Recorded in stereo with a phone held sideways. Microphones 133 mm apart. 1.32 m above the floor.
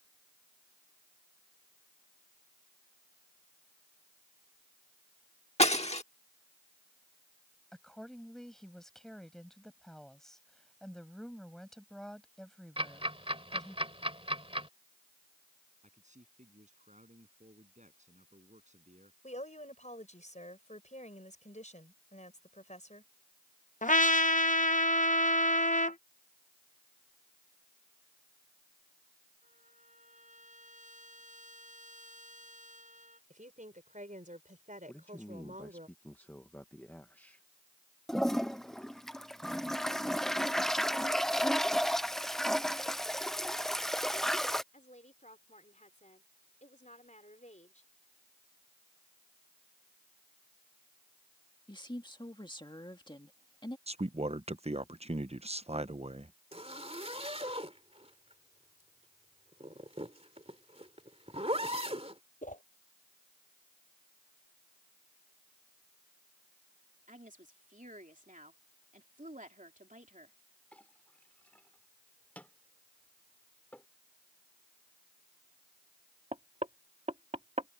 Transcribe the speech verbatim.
Accordingly he was carried into the palace, and the rumor went abroad everywhere that he... I could see figures crowding the forward decks and upper works of the air... We owe you an apology, sir, for appearing in this condition, announced the professor. If you think the Kragans are pathetic cultural mongrels... What did you mean by speaking so about the ash? As Lady Throckmorton had said, it was not a matter of age. You seem so reserved and... and Sweetwater took the opportunity to slide away. Agnes was furious now, and flew at her to bite her.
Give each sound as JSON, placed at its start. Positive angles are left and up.
{"t": 5.6, "sound": "breaking glass", "side_deg": 55}
{"t": 7.7, "sound": "a woman speaking", "side_deg": 5}
{"t": 12.8, "sound": "ticking", "side_deg": -50}
{"t": 15.8, "sound": "a man speaking", "side_deg": -70}
{"t": 19.2, "sound": "a woman speaking", "side_deg": 65}
{"t": 23.8, "sound": "a trumpet", "side_deg": 80}
{"t": 29.4, "sound": "a trumpet", "side_deg": -75}
{"t": 33.3, "sound": "a woman speaking", "side_deg": -80}
{"t": 34.9, "sound": "a man speaking", "side_deg": 15}
{"t": 38.1, "sound": "a toilet flushing", "side_deg": 5}
{"t": 44.7, "sound": "a woman speaking", "side_deg": 70}
{"t": 51.7, "sound": "a woman speaking", "side_deg": 35}
{"t": 53.9, "sound": "a man speaking", "side_deg": -55}
{"t": 56.5, "sound": "a zipper", "side_deg": -50}
{"t": 62.4, "sound": "a whoosh", "side_deg": 85}
{"t": 67.1, "sound": "a woman speaking", "side_deg": -85}
{"t": 70.7, "sound": "a clink", "side_deg": 10}
{"t": 76.3, "sound": "knocking", "side_deg": -60}